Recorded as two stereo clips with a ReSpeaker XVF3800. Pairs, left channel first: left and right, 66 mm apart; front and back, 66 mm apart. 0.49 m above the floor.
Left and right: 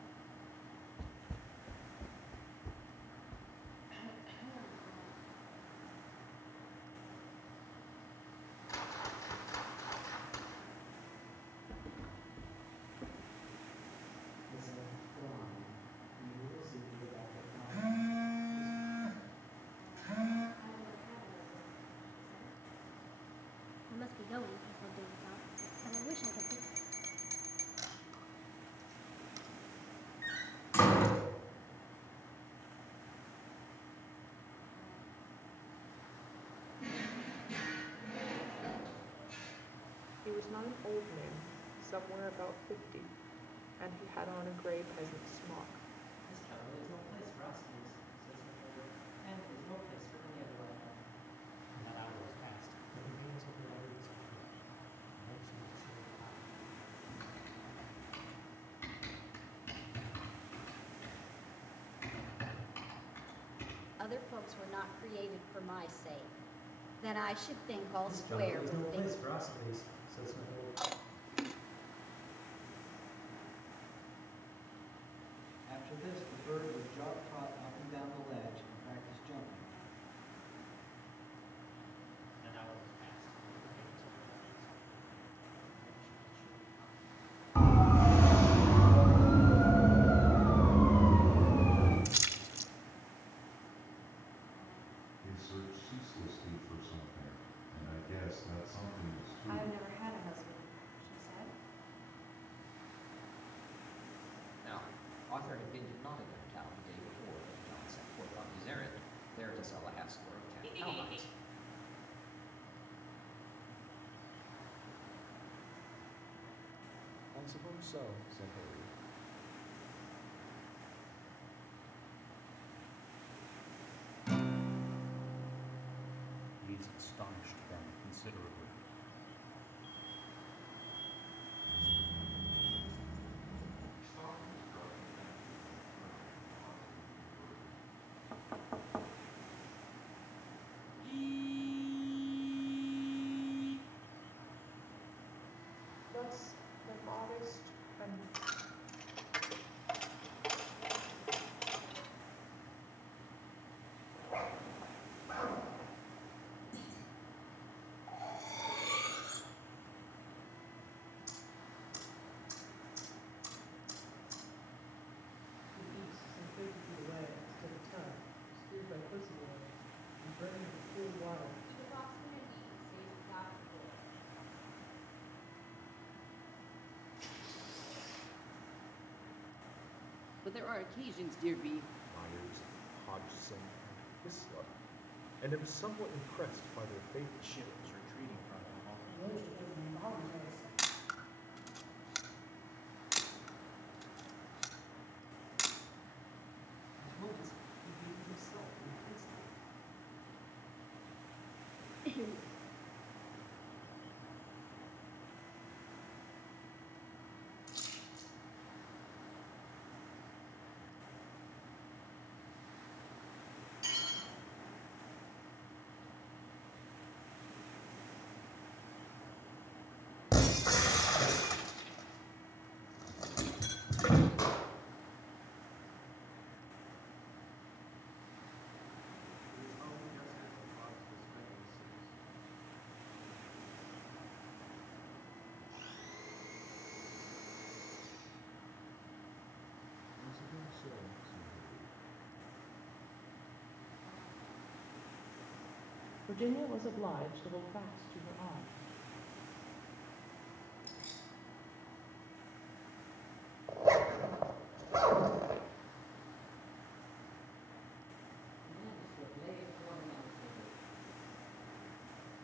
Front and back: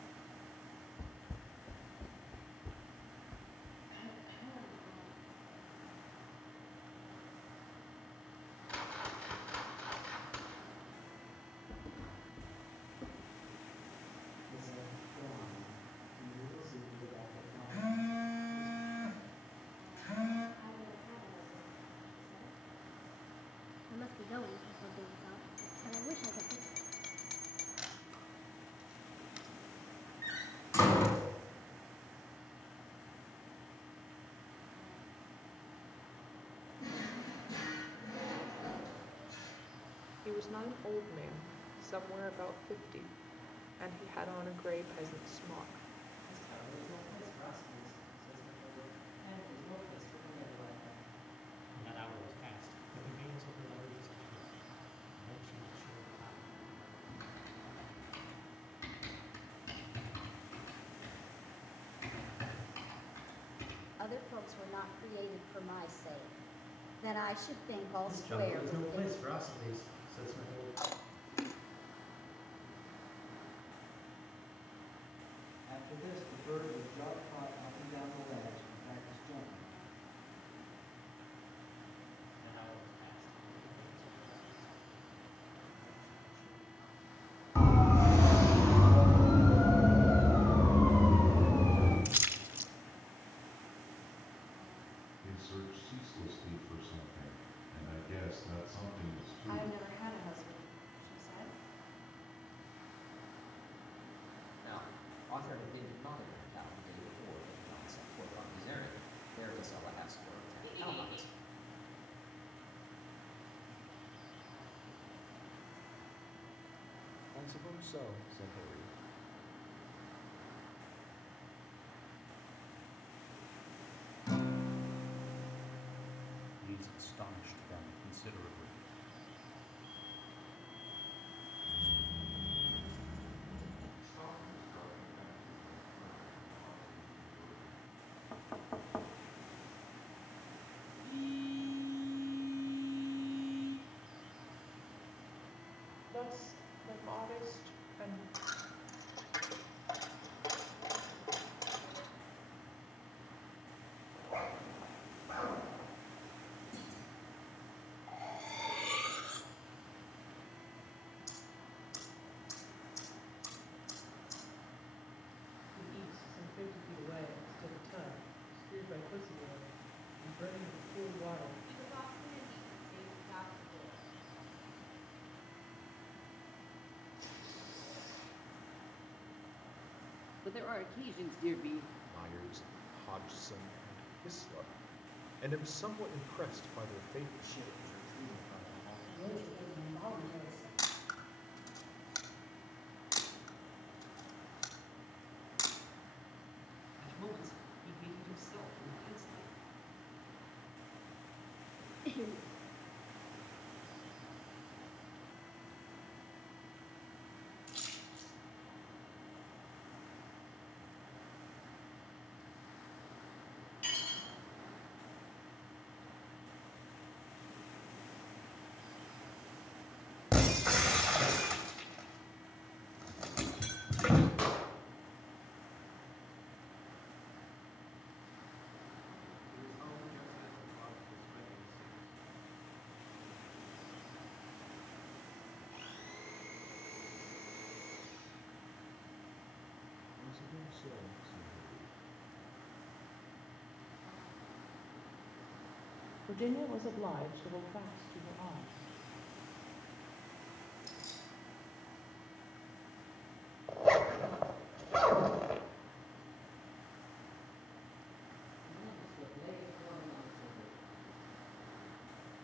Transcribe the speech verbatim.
must be going for doing that, and I wish I could fix it. He was not an old man, somewhere about fifty, and he had on a gray peasant smock. This town is no place for rascals, says the trader, and it is no place for any other like them. When that hour was past, the conveyance of her letter disappeared, and then she was sure of how. Other folks were not created for my sake, that I should think all this square was no place for rascals, says Smithold. After this, the bird would jog trot up and down the ledge and practice jumping. An hour was past. They searched ceaselessly for something, and I guess that something was true. I've never had a husband, she said. Now, Arthur had been to Nottingham Town the day before when John set forth on his errand, there to sell a half score of tan cowhides. I suppose so, said Harry. These astonished them considerably. Thus the modest and the east, some twenty feet away, stood a tub, obscured by pussy willows, and burning with cool water. Keep a box handy in the safe without the door. But there are occasions, dear B. Myers, Hodgson, and Whistler, and am somewhat impressed by their faithful ships retreating from the harbor. At moments, he hated himself intensely. So, so Virginia was obliged to hold fast to her eyes.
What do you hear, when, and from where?
1.0 s footsteps: 5° right, 0.9 m; by 3.8 s 85° left, 2.5 m
3.9 s throat clearing: 5° right, 4.5 m
8.7 s a whoosh: 70° left, 2.5 m
11.7 s a thud: 25° right, 2.5 m
14.5 s a man speaking: 20° right, 8.5 m
17.7 s a phone buzzing: 55° right, 3.5 m
20.6 s a woman speaking: 30° left, 9.5 m
23.9 s a woman speaking: 20° left, 0.8 m
25.6 s a bell: 90° right, 1.7 m
27.8 s a camera shutter: 105° right, 2.5 m
30.2 s a door slam: 45° left, 2.5 m
36.8 s a drawer: 15° left, 3 m
40.2 s a woman speaking: 100° right, 0.9 m
46.3 s a man speaking: 15° left, 4.5 m
51.8 s a man speaking: 85° left, 3.5 m
57.1 s typing on a keyboard: 40° left, 5 m
64.0 s a woman speaking: 10° right, 1.9 m
68.1 s a man speaking: 75° left, 5.5 m
70.8 s chewing: 10° right, 1.0 m
75.7 s a man speaking: 15° right, 4.5 m
82.3 s a man speaking: 15° left, 5 m
87.5 s a siren: 45° left, 3 m; by 92.0 s 35° left, 7.5 m
92.0 s a splash: 125° right, 0.6 m
95.2 s a man speaking: 60° left, 3.5 m
99.5 s a woman speaking: 45° right, 3.5 m
104.6 s a man speaking: 15° left, 3.5 m
110.6 s a giggle: 10° right, 4 m
117.3 s a man speaking: 60° right, 1.5 m
124.3 s a guitar: 10° left, 1.0 m
126.6 s a man speaking: 50° left, 1.7 m
129.8 s an explosion: 15° right, 4.5 m
131.7 s keys jangling: 85° left, 6.5 m
134.0 s a man speaking: 15° left, 4.5 m
138.3 s knocking: 15° right, 1.1 m
141.0 s a phone buzzing: straight ahead, 8.5 m
146.1 s a woman speaking: 70° left, 3 m
148.3 s a dropped coin: 15° left, 1.4 m
154.2 s a zipper: 30° left, 7.5 m
156.7 s a clunk: 35° left, 8 m
158.1 s cutlery clinking: 75° left, 1.5 m
161.3 s ticking: 40° right, 4 m
165.8 s a woman speaking: 75° right, 2.5 m
171.7 s a woman speaking: 75° left, 2.5 m
177.2 s tearing paper: straight ahead, 7.5 m
180.4 s a man speaking: 5° right, 0.8 m
182.1 s a man speaking: 95° left, 1.2 m
187.4 s a man speaking: 15° right, 3.5 m
189.1 s a woman speaking: 50° right, 3 m
190.8 s a camera shutter: 5° right, 1.4 m
197.0 s a man speaking: 90° left, 3.5 m
202.1 s laughter: 60° right, 0.8 m
207.7 s a splash: 75° left, 4.5 m
213.8 s dishes clattering: 65° right, 6.5 m
220.3 s breaking glass: 80° left, 3.5 m
224.4 s an explosion: 75° left, 3.5 m
229.5 s a man speaking: 60° right, 3.5 m
235.7 s a blender: 65° right, 4 m
240.2 s a man speaking: 90° left, 5 m
246.3 s a woman speaking: 45° left, 1.3 m
250.8 s keys jangling: 35° left, 2.5 m
253.7 s a zipper: 85° right, 2 m
258.6 s a man speaking: 5° right, 8.5 m